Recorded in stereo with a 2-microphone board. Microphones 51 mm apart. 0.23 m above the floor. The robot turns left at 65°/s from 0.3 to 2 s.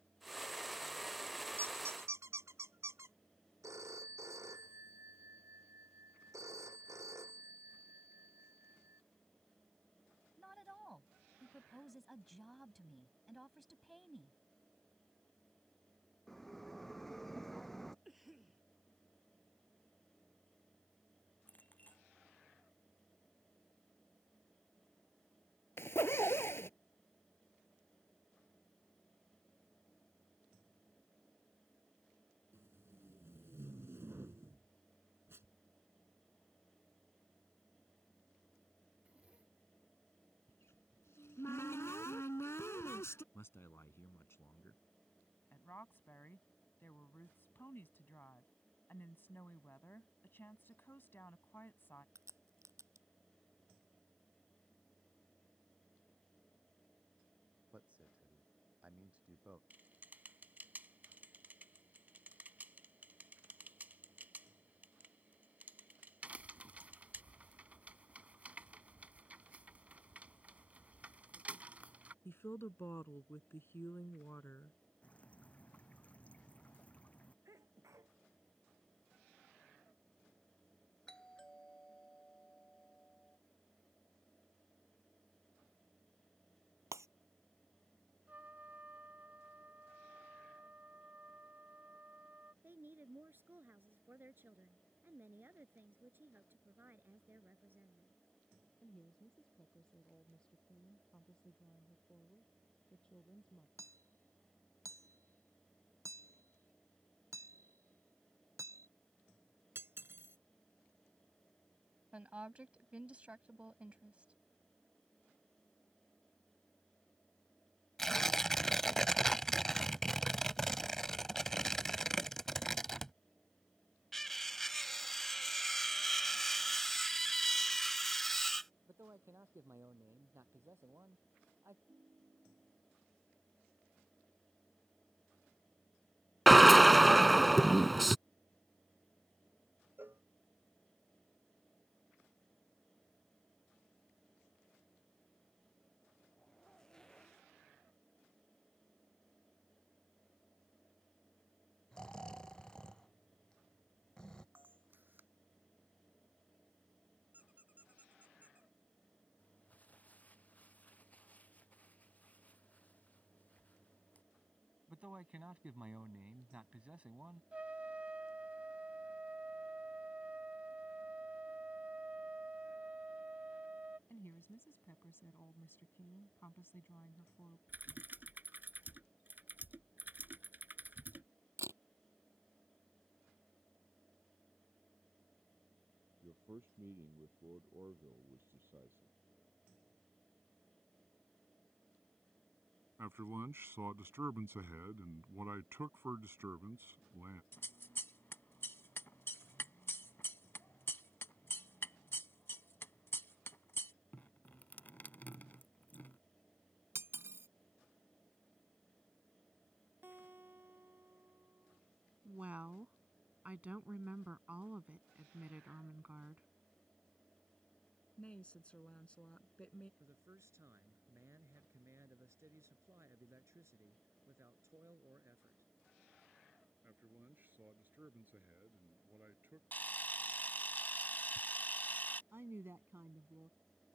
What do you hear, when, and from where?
1.6 s a squeak: 45° right (ahead or behind); by 3.1 s 65° right (ahead or behind)
3.6 s a phone ringing: 85° right
10.4 s a woman speaking: centre (ahead or behind)
16.3 s a bell: 5° left (ahead or behind)
18.1 s a cough: 5° right (ahead or behind)
21.5 s a clink: 30° left (ahead or behind)
25.8 s a zipper: 55° left (ahead or behind)
32.5 s tape being pulled: 55° right (ahead or behind)
39.0 s a zipper: 25° right (ahead or behind)
40.5 s a cupboard door: 60° left (ahead or behind)
43.3 s a man speaking: 55° left (ahead or behind)
45.5 s a woman speaking: 45° left (ahead or behind)
52.1 s a crack: 75° right (ahead or behind)
57.7 s a man speaking: 25° right (ahead or behind)
59.7 s typing on a keyboard: 35° right (ahead or behind)
66.2 s a crack: 30° right (ahead or behind)
72.2 s a woman speaking: 50° left (ahead or behind)
75.0 s dripping: 30° left (ahead or behind)
77.5 s a sneeze: 85° right
81.1 s a doorbell: 15° left (ahead or behind)
86.9 s breaking glass: 70° right (ahead or behind)
88.3 s a trumpet: 35° right (ahead or behind)
92.6 s a woman speaking: 45° right (ahead or behind)
98.8 s a woman speaking: 15° left (ahead or behind)
103.8 s hammering: 80° right
109.8 s cutlery clinking: 50° right (ahead or behind)
112.1 s a woman speaking: 25° right (ahead or behind)
118.0 s tearing paper: 10° left (ahead or behind)
124.1 s cutlery clinking: 5° left (ahead or behind)
128.9 s a man speaking: 60° right (ahead or behind)
131.9 s a ringtone: 85° right
136.5 s a drill: centre (ahead or behind)
140.0 s a cowbell: 45° right (ahead or behind)
146.3 s a zipper: 15° left (ahead or behind)
151.9 s snoring: 15° left (ahead or behind)
154.6 s a camera shutter: 40° right (ahead or behind)
157.3 s a squeak: 30° right (ahead or behind)
159.4 s crumpling: 30° left (ahead or behind)
164.9 s a man speaking: 25° right (ahead or behind)
167.5 s a trumpet: 30° right (ahead or behind)
174.1 s a woman speaking: 45° left (ahead or behind)
177.7 s typing on a keyboard: 40° right (ahead or behind)
181.6 s a camera shutter: 65° right (ahead or behind)
186.2 s a man speaking: 45° right (ahead or behind)
193.0 s a man speaking: 55° right (ahead or behind)
197.5 s scissors: 50° left (ahead or behind)
204.1 s dripping: 35° left (ahead or behind)
206.9 s cutlery clinking: 55° right (ahead or behind)
210.0 s a guitar: 45° right (ahead or behind)
212.2 s a woman speaking: 30° right (ahead or behind)
218.2 s a woman speaking: 25° left (ahead or behind)
220.0 s a man speaking: 65° right (ahead or behind)
226.8 s a man speaking: 40° right (ahead or behind)
229.7 s a camera shutter: 35° left (ahead or behind)
232.3 s a woman speaking: 50° right (ahead or behind)